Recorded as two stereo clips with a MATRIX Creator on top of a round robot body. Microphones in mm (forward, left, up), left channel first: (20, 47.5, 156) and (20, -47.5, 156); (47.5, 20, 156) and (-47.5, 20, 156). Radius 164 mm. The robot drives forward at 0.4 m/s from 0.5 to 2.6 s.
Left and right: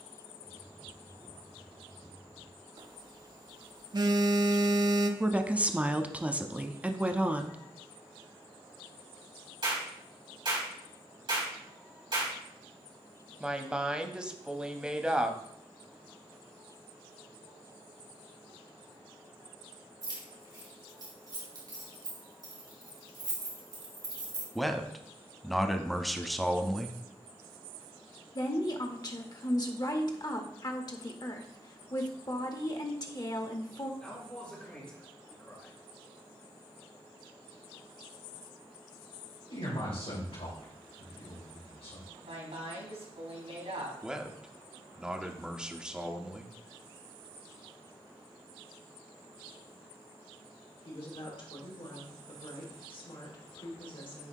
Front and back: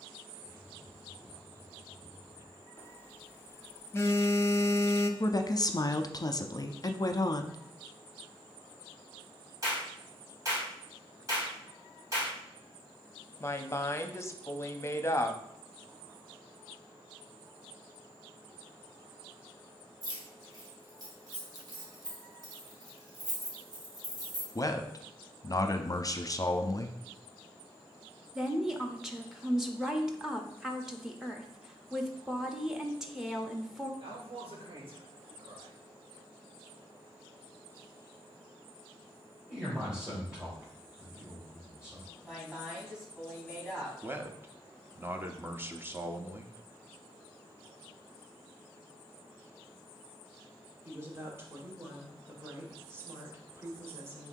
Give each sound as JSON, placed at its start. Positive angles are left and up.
{"t": 2.8, "sound": "a phone buzzing", "azimuth_deg": -60, "distance_m": 0.8}
{"t": 5.2, "sound": "a woman speaking", "azimuth_deg": -20, "distance_m": 0.8}
{"t": 9.6, "sound": "a clap", "azimuth_deg": -125, "distance_m": 4.0}
{"t": 13.4, "sound": "a woman speaking", "azimuth_deg": -20, "distance_m": 0.9}
{"t": 20.0, "sound": "keys jangling", "azimuth_deg": -135, "distance_m": 2.0}
{"t": 24.6, "sound": "a man speaking", "azimuth_deg": 0, "distance_m": 0.8}
{"t": 28.4, "sound": "a woman speaking", "azimuth_deg": 95, "distance_m": 1.1}
{"t": 34.0, "sound": "a man speaking", "azimuth_deg": 170, "distance_m": 3.0}
{"t": 39.5, "sound": "a man speaking", "azimuth_deg": 105, "distance_m": 3.0}
{"t": 42.2, "sound": "a woman speaking", "azimuth_deg": -100, "distance_m": 4.0}
{"t": 44.0, "sound": "a man speaking", "azimuth_deg": -160, "distance_m": 1.0}
{"t": 50.9, "sound": "a woman speaking", "azimuth_deg": 115, "distance_m": 2.0}